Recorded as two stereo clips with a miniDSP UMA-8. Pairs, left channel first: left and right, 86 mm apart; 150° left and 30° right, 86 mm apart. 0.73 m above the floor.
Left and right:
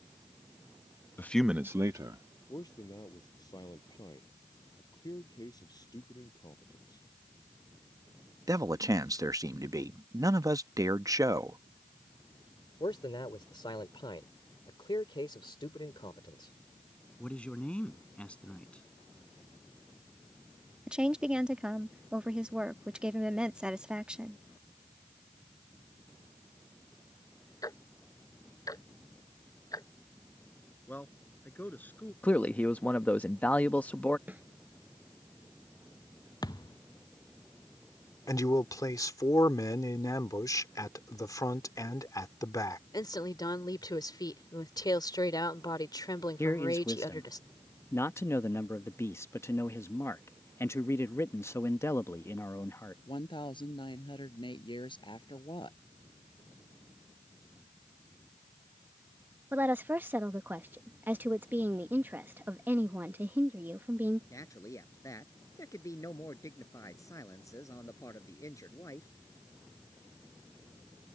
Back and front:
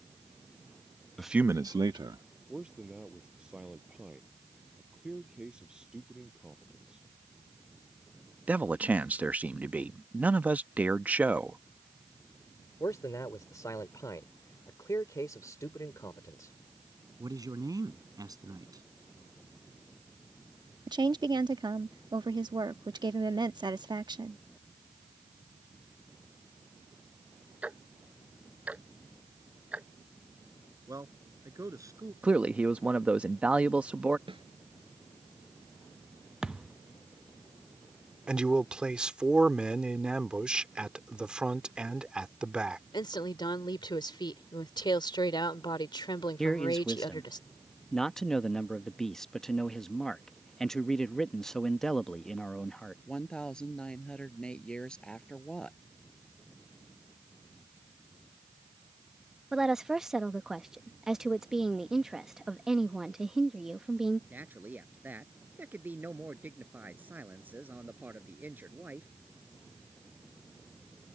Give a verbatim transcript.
A few minutes later. Worse than that was Silent Pine. A clear case of stupid incompetence. Devil a chance there seemed to be. None of us dared show. Worse than that was the Silent Pine. A clear case of stupid incompetence. What is your name? Asked the knight. A change began to come over his work, which gave him immense satisfaction. Well, I go to school. Clearly, he was one of those invaluable subordinates. And you will place four men in ambush at the front and at the back. Instantly, Don leaped to his feet, and with tail straight out and body trembling from rage, he uttered a... Not to know the number of the beast, but to know his mark, and to read it written so indelibly in our own heart. one thousand nine hundred eight years after what? Well, let us first settle the question as to its being the interest of anyone to hinder you from being... Naturally, after that, there could be no more dignified silences on the part of the injured wife.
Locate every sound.
1.2 s a man speaking: 70° left; by 2.2 s 55° right
2.5 s a man speaking: 50° left
8.5 s a man speaking: 95° right
12.8 s a man speaking: 100° left
17.2 s a man speaking: 15° left
20.9 s a woman speaking: 10° right
27.6 s ticking: 45° left
30.9 s a man speaking: 20° left
32.2 s a man speaking: 35° left
34.3 s a snare drum: 20° right
36.4 s a thud: 50° left
38.3 s a man speaking: 50° left
42.9 s a woman speaking: 125° left
46.4 s a man speaking: 70° left
53.1 s a woman speaking: 70° left
59.5 s a woman speaking: 105° right
64.3 s a man speaking: 40° left